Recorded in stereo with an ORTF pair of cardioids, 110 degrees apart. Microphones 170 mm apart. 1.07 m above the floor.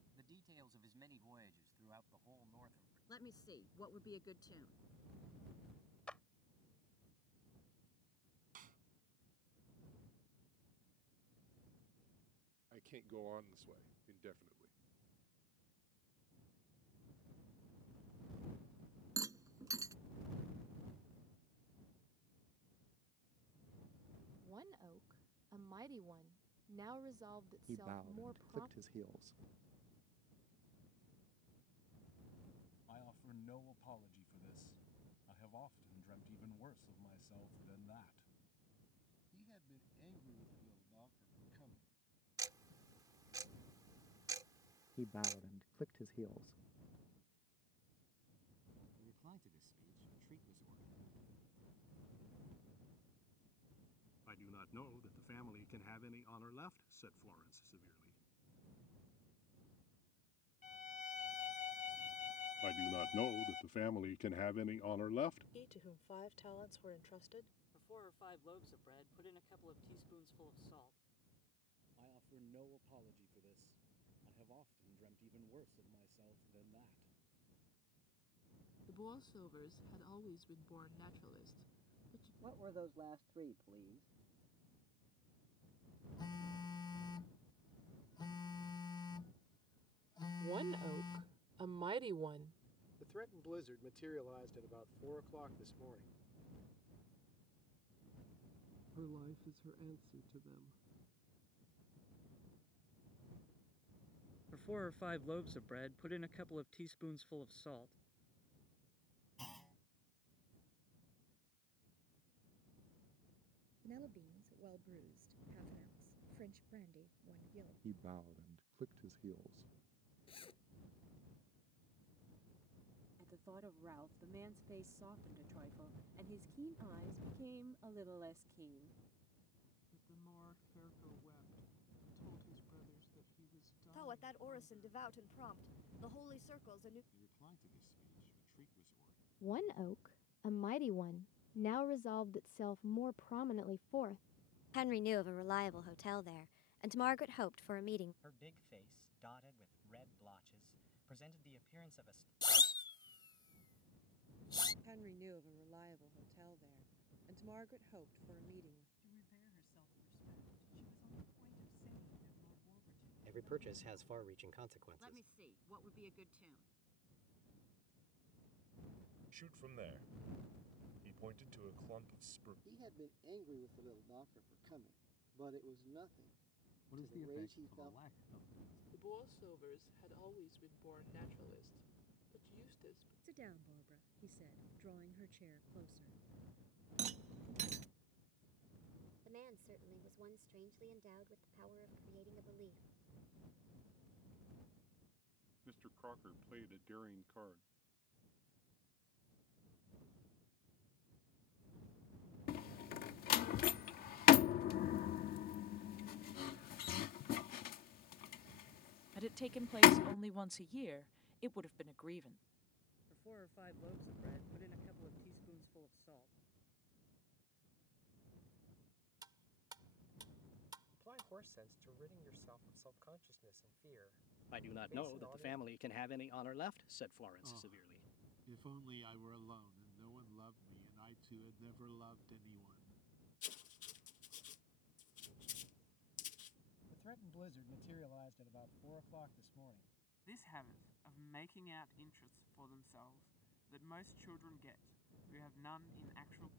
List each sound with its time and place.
0.1 s a man speaking: 25° right; by 3.0 s 15° right
3.1 s a woman speaking: 25° left
6.1 s a clap: 5° left
8.6 s a snare drum: 60° right
12.7 s a man speaking: 55° right
19.2 s a rattle: 20° right
24.4 s a woman speaking: 25° right
27.7 s a man speaking: 45° right
32.9 s a man speaking: 55° left
39.3 s a man speaking: straight ahead
42.4 s ticking: 25° right
45.0 s a man speaking: 10° left
49.0 s a man speaking: 50° right
54.3 s a man speaking: 15° left
60.6 s a violin: 50° left
62.6 s a man speaking: 50° left
65.5 s a woman speaking: 45° left
67.7 s a man speaking: 30° left
72.0 s a man speaking: 45° right
78.9 s a woman speaking: 25° left
82.4 s a man speaking: 35° right
86.2 s a phone buzzing: 25° left
90.4 s a woman speaking: 35° right
93.0 s a man speaking: 5° left
99.0 s a woman speaking: 35° right
104.5 s a man speaking: 5° left
109.4 s a clunk: straight ahead
113.8 s a woman speaking: 60° right
117.8 s a man speaking: 45° right
120.3 s a zipper: 35° left
123.2 s a woman speaking: 20° right
129.9 s a woman speaking: 20° left
133.9 s a woman speaking: 50° left
137.1 s a man speaking: 55° left
139.4 s a woman speaking: 55° left
144.7 s a woman speaking: 70° left
148.2 s a man speaking: 5° left
152.4 s a siren: 25° left
154.8 s a woman speaking: 20° right
159.0 s a woman speaking: 65° left
163.2 s a man speaking: 50° right
165.0 s a woman speaking: 10° right
169.3 s a man speaking: 60° right
172.7 s a man speaking: 30° right
176.9 s a man speaking: 50° left
178.9 s a woman speaking: 60° left
183.2 s a woman speaking: 60° right
187.0 s a rattle: 45° right
189.2 s a woman speaking: 60° right
195.7 s a man speaking: 10° right
202.5 s a door slam: 65° left
209.2 s a woman speaking: straight ahead
213.1 s a man speaking: 15° left
219.2 s cutlery clinking: 25° right
220.9 s a man speaking: 15° right
224.5 s a man speaking: 60° left
227.4 s a man speaking: 30° right
233.4 s writing: 55° left
236.9 s a man speaking: 40° left
240.3 s a woman speaking: 15° left